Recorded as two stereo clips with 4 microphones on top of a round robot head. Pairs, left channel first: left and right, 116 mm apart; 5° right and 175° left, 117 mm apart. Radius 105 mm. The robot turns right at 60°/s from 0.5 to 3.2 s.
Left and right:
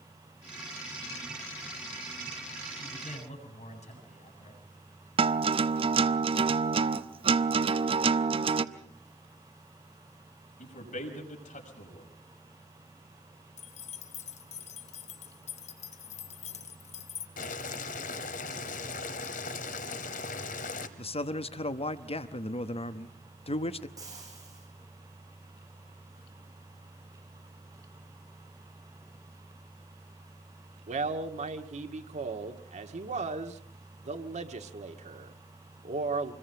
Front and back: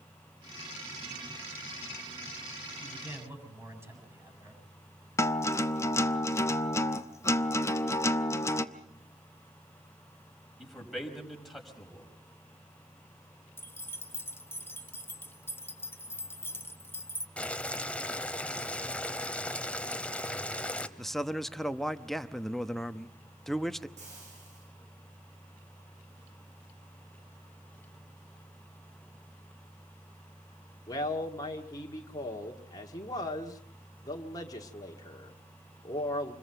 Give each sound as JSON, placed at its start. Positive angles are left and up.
{"t": 2.8, "sound": "a man speaking", "azimuth_deg": 80, "distance_m": 7.5}
{"t": 5.2, "sound": "a guitar", "azimuth_deg": -65, "distance_m": 0.8}
{"t": 10.6, "sound": "a man speaking", "azimuth_deg": 85, "distance_m": 5.5}
{"t": 13.6, "sound": "keys jangling", "azimuth_deg": 65, "distance_m": 1.5}
{"t": 17.4, "sound": "boiling", "azimuth_deg": 75, "distance_m": 1.0}
{"t": 21.0, "sound": "a man speaking", "azimuth_deg": 85, "distance_m": 1.0}
{"t": 24.0, "sound": "frying", "azimuth_deg": -150, "distance_m": 8.5}
{"t": 30.9, "sound": "a man speaking", "azimuth_deg": -65, "distance_m": 1.6}